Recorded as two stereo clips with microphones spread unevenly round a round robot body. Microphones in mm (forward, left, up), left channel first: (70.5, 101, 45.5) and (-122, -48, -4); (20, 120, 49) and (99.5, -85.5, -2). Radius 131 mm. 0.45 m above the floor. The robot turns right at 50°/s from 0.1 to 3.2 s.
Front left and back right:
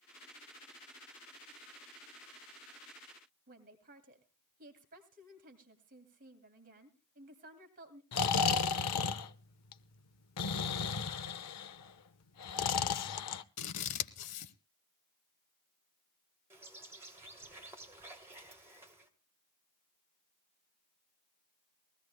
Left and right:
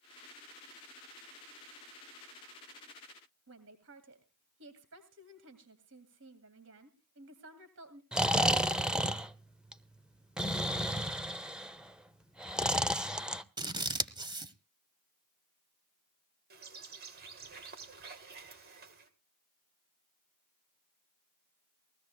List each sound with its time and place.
3.5 s a woman speaking: 90° right, 2.5 m
8.1 s snoring: 10° left, 0.9 m
13.6 s scissors: straight ahead, 1.2 m
16.5 s a bird: 70° right, 2.5 m